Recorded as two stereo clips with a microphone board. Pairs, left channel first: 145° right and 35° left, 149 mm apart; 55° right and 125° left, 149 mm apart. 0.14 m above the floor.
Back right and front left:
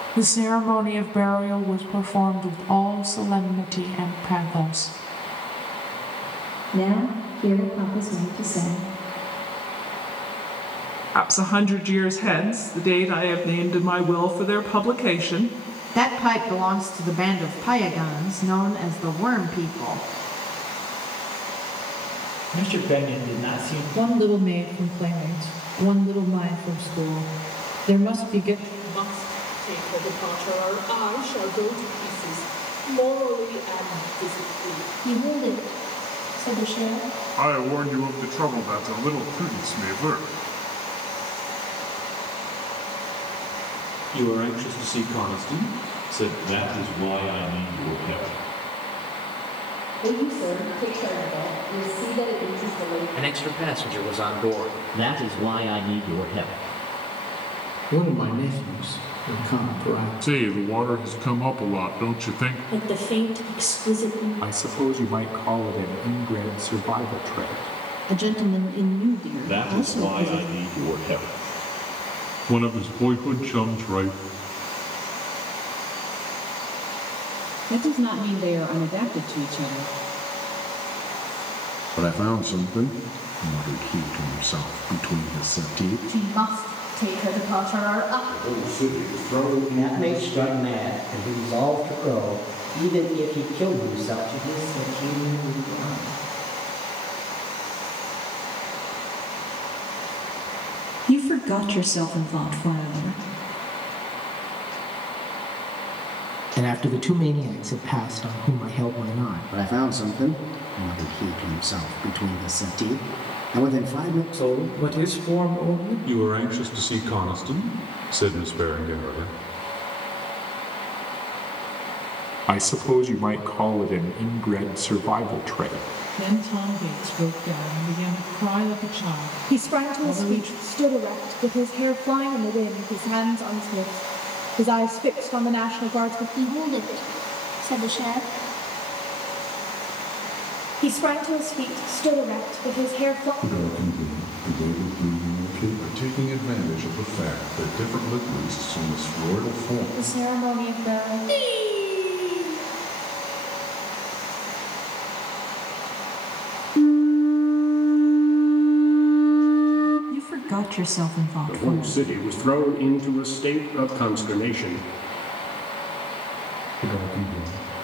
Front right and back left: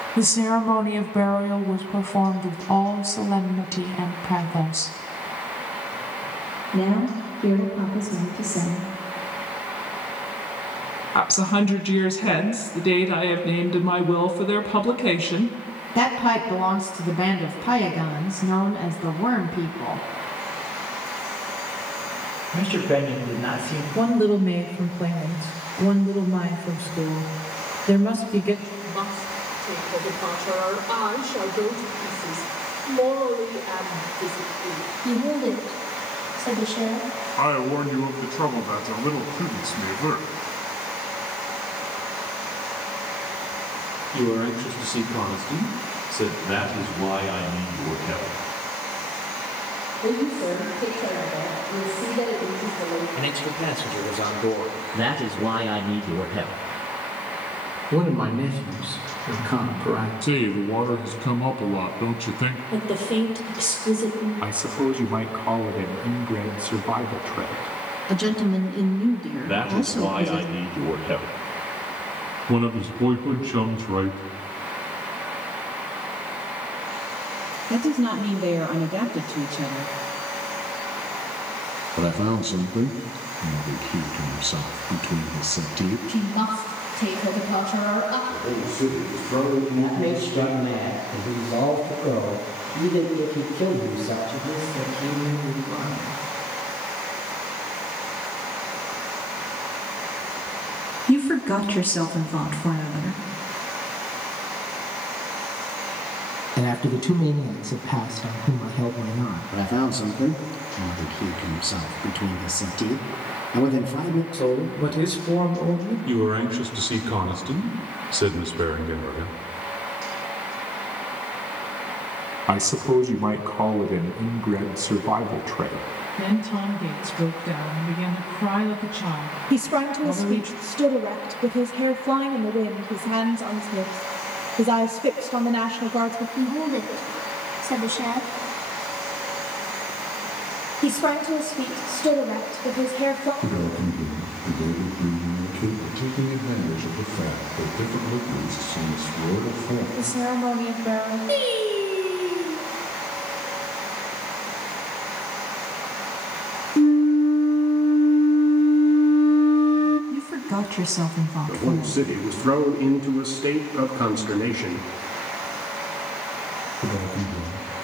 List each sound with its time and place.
0.2 s a woman speaking: 95° right, 1.1 m
6.7 s a woman speaking: 90° right, 4.5 m
11.2 s a woman speaking: 80° right, 1.5 m
15.9 s a woman speaking: 50° right, 1.5 m
22.5 s a man speaking: 135° right, 9 m
23.9 s a woman speaking: 15° left, 3.5 m
28.6 s a woman speaking: 175° right, 4.5 m
35.0 s a woman speaking: 150° right, 7 m
37.4 s a man speaking: 15° right, 1.8 m
44.1 s a man speaking: 110° right, 4.5 m
46.4 s a man speaking: 140° right, 9 m
50.0 s a woman speaking: 100° right, 7 m
53.1 s a man speaking: 50° right, 4.5 m
54.9 s a man speaking: 50° left, 1.8 m
57.9 s a man speaking: 155° right, 5 m
60.2 s a man speaking: 60° right, 1.3 m
62.7 s a woman speaking: 105° right, 4.5 m
64.4 s a man speaking: 55° left, 1.8 m
68.1 s a woman speaking: 30° left, 2.5 m
69.4 s a man speaking: 40° left, 4 m
72.5 s a man speaking: 135° left, 1.7 m
77.7 s a woman speaking: 75° left, 3 m
82.0 s a man speaking: 145° left, 1.5 m
86.1 s a woman speaking: 35° right, 8 m
88.3 s a man speaking: 100° right, 7 m
89.8 s a man speaking: 60° right, 5.5 m
94.3 s a woman speaking: 150° right, 9 m
101.1 s a woman speaking: 130° right, 2.5 m
106.6 s a man speaking: 50° right, 1.3 m
109.5 s a man speaking: 20° right, 2.5 m
114.3 s a man speaking: 100° right, 3.5 m
116.0 s a man speaking: 80° left, 3.5 m
122.5 s a man speaking: 125° left, 1.3 m
126.2 s a woman speaking: 15° left, 2 m
129.5 s a woman speaking: 75° left, 2.5 m
136.4 s a woman speaking: 65° left, 1.3 m
140.8 s a woman speaking: 110° right, 3.5 m
143.4 s a man speaking: 100° right, 9 m
145.8 s a man speaking: 60° right, 6 m
149.9 s a woman speaking: 50° left, 3.5 m
151.3 s singing: 130° right, 4 m
156.8 s a flute: 95° right, 0.5 m
160.1 s a woman speaking: 80° left, 1.1 m
161.5 s a man speaking: 175° left, 2.5 m
166.8 s a man speaking: 85° right, 3.5 m